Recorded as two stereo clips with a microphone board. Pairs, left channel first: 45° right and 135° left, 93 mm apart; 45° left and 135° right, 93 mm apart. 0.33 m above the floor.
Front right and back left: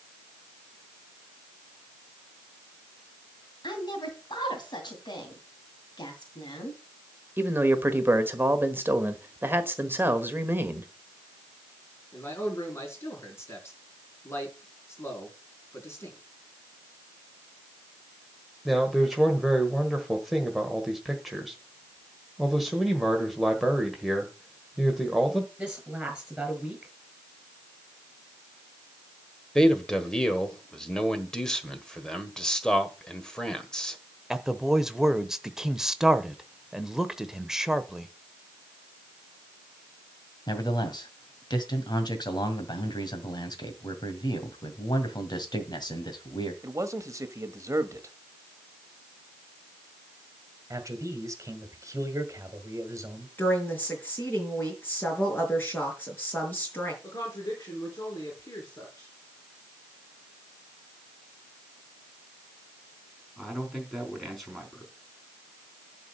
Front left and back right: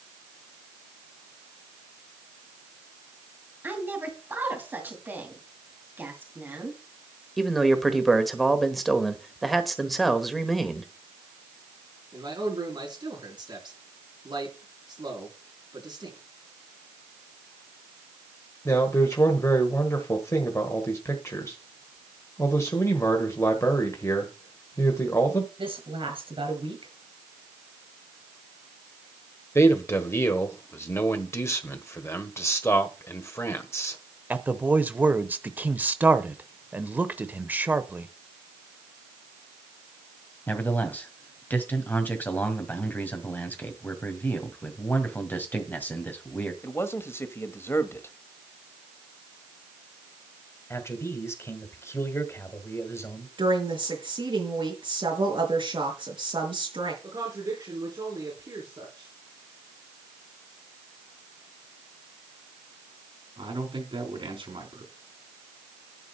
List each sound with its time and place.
3.6 s a woman speaking: 70° right, 2.5 m
7.4 s a man speaking: 135° left, 1.3 m
12.1 s a man speaking: 105° right, 4.5 m
18.6 s a man speaking: 50° left, 1.4 m
25.6 s a woman speaking: 140° right, 5.5 m
29.6 s a man speaking: 35° left, 1.3 m
34.3 s a man speaking: 150° right, 0.8 m
40.5 s a man speaking: 20° right, 1.8 m
46.6 s a man speaking: 100° left, 1.2 m
50.7 s a man speaking: 95° left, 1.9 m
53.4 s a woman speaking: 110° right, 4.5 m
57.0 s a woman speaking: 95° right, 4 m
63.4 s a man speaking: 135° right, 3.5 m